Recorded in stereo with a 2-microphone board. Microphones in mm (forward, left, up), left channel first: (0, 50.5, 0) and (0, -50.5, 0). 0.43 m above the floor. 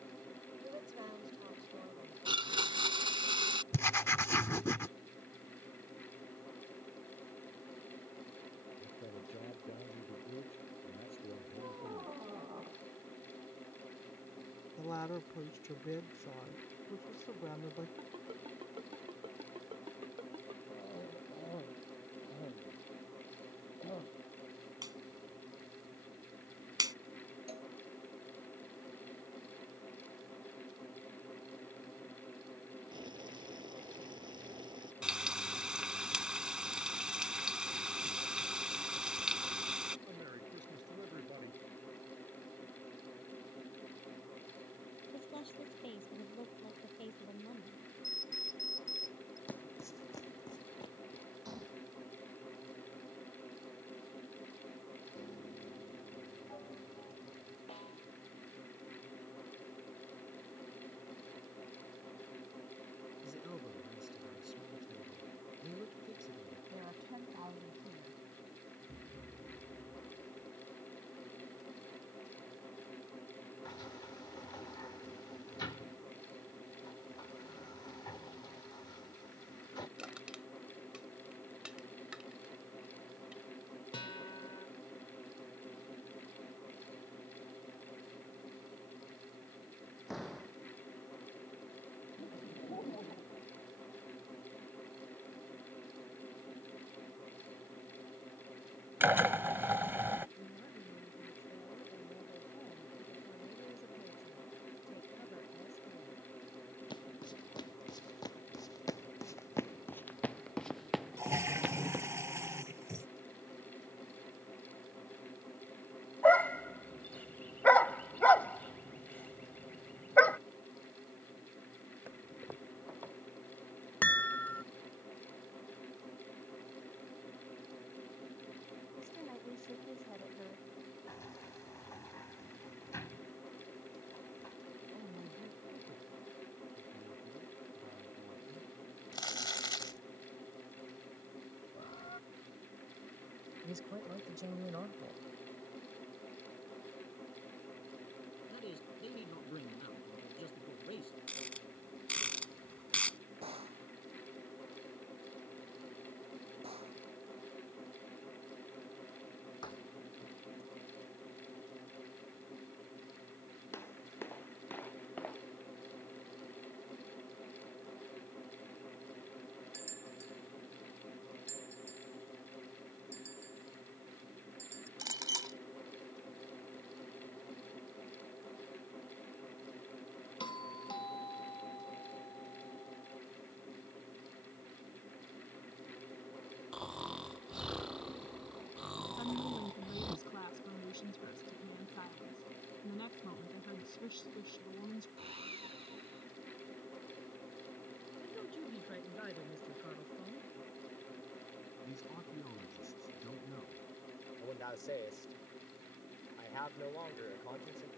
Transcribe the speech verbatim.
Got a job down near the bridge, and that's going very fast. The ladder approached her bedside, which was surrounded by... His face would have looked like the face of a mummy. His elbow rested on a small table, and he looked fixedly at... There are ten thousand here. Do not remain in the trailer or mobile home if a tornado is approaching. Take cover elsewhere. Mister Knightley shook his head at her. Oh, my dear Cricket. What can I do? Bowing politely. It is quite like the genuine article. That is, they need not bring them out until just before the race. Suddenly, Lincoln raised his clasped Revolution's fist to command silence. In the next moment, they heard the swish-swish of a woman's... And don't you be frightened either, Mister Cardlestone. These archaeologists don't know. And when thou sayest, I have no longer a conscience in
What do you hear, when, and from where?
0.6 s a woman speaking: 50° right (ahead or behind)
2.2 s a blender: 55° right (ahead or behind)
3.7 s writing: 25° left (ahead or behind)
8.8 s a man speaking: 80° left
11.6 s a squeak: 45° right (ahead or behind)
14.8 s a woman speaking: 30° left (ahead or behind)
18.0 s a ringtone: 55° right (ahead or behind)
20.7 s a cough: 50° left (ahead or behind)
24.8 s a clap: 40° right (ahead or behind)
27.5 s a cowbell: 85° right
32.9 s boiling: 50° right (ahead or behind)
35.0 s frying: 10° right (ahead or behind)
40.1 s a man speaking: 45° right (ahead or behind)
45.1 s a woman speaking: 65° left (ahead or behind)
48.0 s an alarm clock: 30° left (ahead or behind)
49.5 s footsteps: 15° left (ahead or behind); by 51.2 s 55° left (ahead or behind)
51.5 s a gunshot: 40° right (ahead or behind)
55.1 s a piano: 40° left (ahead or behind)
57.7 s a snare drum: 85° left
63.2 s a man speaking: 5° right (ahead or behind)
66.7 s a woman speaking: 50° right (ahead or behind)
68.9 s a thud: 65° right (ahead or behind)
73.7 s a sliding door: 40° left (ahead or behind)
80.0 s crushing: 10° right (ahead or behind)
83.9 s a guitar: 50° left (ahead or behind)
90.1 s a door slam: 5° right (ahead or behind)
92.2 s laughter: 85° left
99.0 s a drill: 20° right (ahead or behind)
100.4 s a woman speaking: 35° left (ahead or behind)
106.9 s footsteps: 50° left (ahead or behind); by 112.1 s 25° right (ahead or behind)
111.2 s a toilet flushing: 30° right (ahead or behind)
116.2 s a dog barking: 15° left (ahead or behind)
122.1 s a toilet flushing: 20° right (ahead or behind)
124.0 s a chime: 15° left (ahead or behind)
128.9 s a woman speaking: 5° left (ahead or behind)
131.1 s a sliding door: 30° left (ahead or behind)
134.9 s a man speaking: 80° right
139.1 s crumpling: 45° left (ahead or behind)
141.7 s a bird: 55° left (ahead or behind)
143.6 s a man speaking: 35° right (ahead or behind)
148.5 s a man speaking: 65° left (ahead or behind)
151.3 s a rattle: 15° left (ahead or behind)
153.4 s a gunshot: 75° right (ahead or behind)
159.6 s a door slam: 50° left (ahead or behind)
163.7 s footsteps: 25° left (ahead or behind); by 165.4 s 15° left (ahead or behind)
169.7 s a bell: 25° right (ahead or behind)
175.0 s a clink: 40° right (ahead or behind)
180.4 s a doorbell: 55° left (ahead or behind)
186.7 s snoring: 5° right (ahead or behind)
189.2 s a woman speaking: 45° left (ahead or behind)
195.2 s sawing: 75° right (ahead or behind)
198.2 s a man speaking: 10° left (ahead or behind)
201.8 s a man speaking: 35° left (ahead or behind)
204.4 s a man speaking: 40° left (ahead or behind)